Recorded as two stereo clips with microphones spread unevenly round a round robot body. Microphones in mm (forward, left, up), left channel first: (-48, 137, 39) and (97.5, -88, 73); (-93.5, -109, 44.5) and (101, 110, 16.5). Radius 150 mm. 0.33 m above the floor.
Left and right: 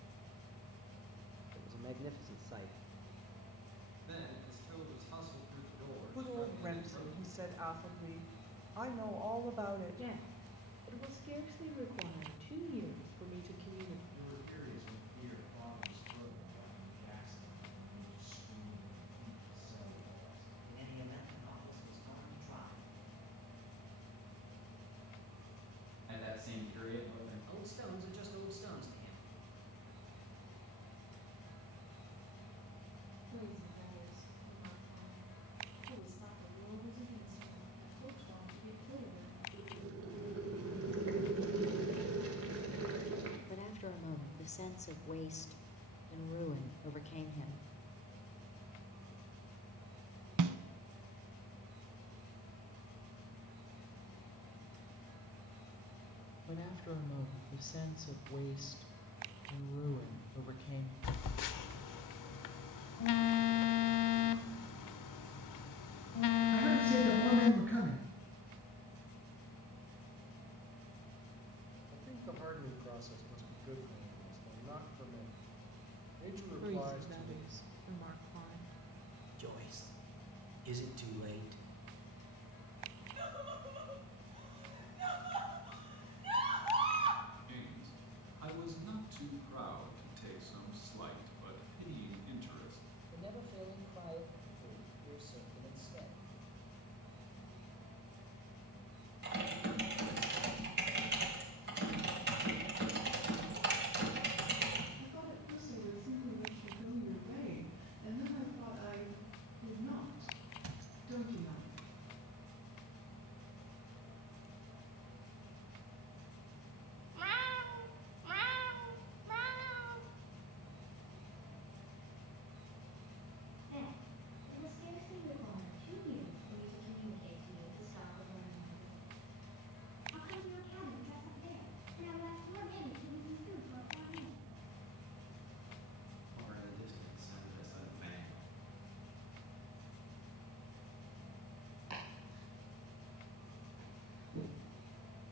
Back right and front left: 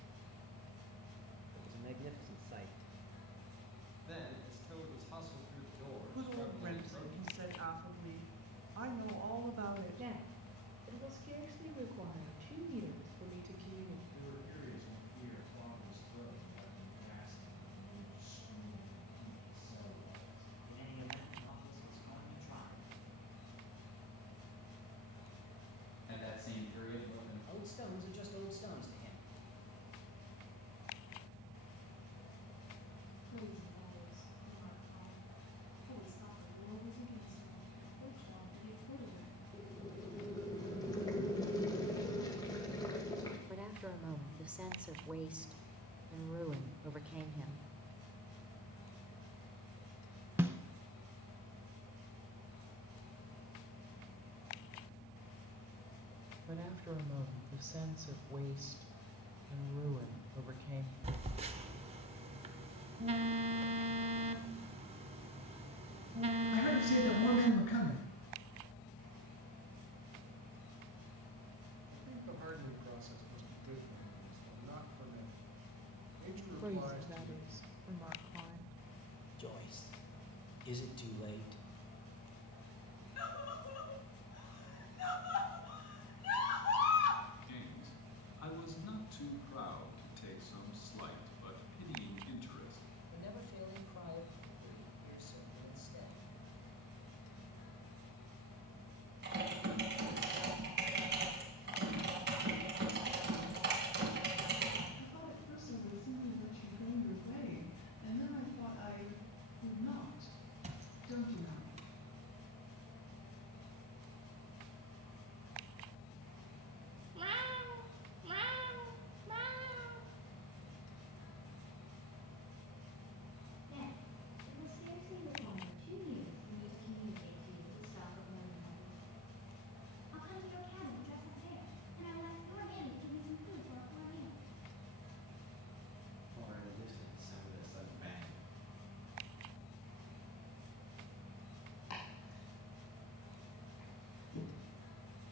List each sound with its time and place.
1.5 s a man speaking: 20° left, 1.0 m
4.0 s a man speaking: 40° right, 3 m
6.2 s a woman speaking: 25° left, 1.8 m
10.0 s a woman speaking: 10° left, 1.8 m
14.1 s a man speaking: 80° right, 3.5 m
20.7 s a man speaking: 90° right, 9.5 m
26.1 s a man speaking: 80° right, 3.5 m
27.5 s a man speaking: 70° right, 2.5 m
33.3 s a woman speaking: 95° right, 8 m
39.5 s boiling: 55° right, 2 m
43.5 s a woman speaking: 120° left, 1.0 m
50.4 s a snare drum: 35° right, 0.7 m
56.5 s a woman speaking: 95° left, 1.4 m
61.0 s a phone buzzing: 120° left, 0.6 m
66.5 s a man speaking: 140° right, 3 m
71.9 s a man speaking: 25° left, 2.5 m
76.6 s a woman speaking: 25° right, 1.2 m
79.4 s a man speaking: 60° right, 2.0 m
83.2 s a scream: 125° right, 2 m
87.5 s a man speaking: 95° right, 3 m
93.1 s a man speaking: 130° right, 2.5 m
99.2 s typing on a keyboard: 5° right, 2.5 m
105.0 s a woman speaking: 90° right, 6 m
110.6 s a thud: 15° right, 1.5 m
117.2 s a cat meowing: 25° right, 1.0 m
123.7 s a woman speaking: 55° right, 4.5 m
130.1 s a woman speaking: 90° right, 10 m
136.3 s a man speaking: 25° right, 4.5 m
141.9 s chopping: 95° right, 6 m